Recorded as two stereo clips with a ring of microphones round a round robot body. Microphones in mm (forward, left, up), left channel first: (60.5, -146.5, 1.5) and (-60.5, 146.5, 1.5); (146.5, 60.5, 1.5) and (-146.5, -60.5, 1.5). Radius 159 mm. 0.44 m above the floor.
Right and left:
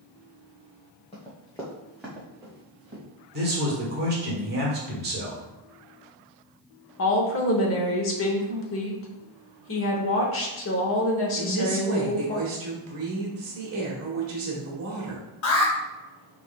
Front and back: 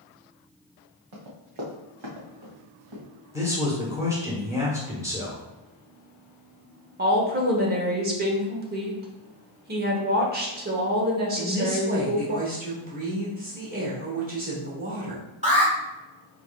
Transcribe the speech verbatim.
This was the question he asked himself. All preliminaries being complete, he had watched till all the necessary... In this way, the oyster breathes the air which is in the water.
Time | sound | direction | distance
1.1 | running footsteps | 140° right | 2 m
3.3 | a man speaking | 130° left | 1.6 m
7.0 | a woman speaking | 105° right | 1.1 m
11.4 | a woman speaking | 145° left | 1.7 m
15.4 | an alarm | 90° right | 1.6 m